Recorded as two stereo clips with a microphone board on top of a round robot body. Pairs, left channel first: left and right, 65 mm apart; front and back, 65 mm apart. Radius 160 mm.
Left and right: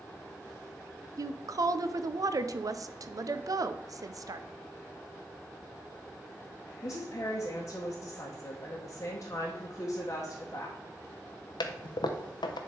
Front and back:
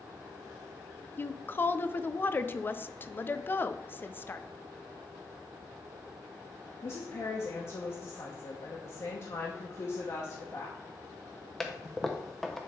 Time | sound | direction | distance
1.2 | a woman speaking | 60° right | 0.6 m
6.8 | a woman speaking | 40° left | 1.0 m
11.6 | a toilet flushing | 85° left | 0.6 m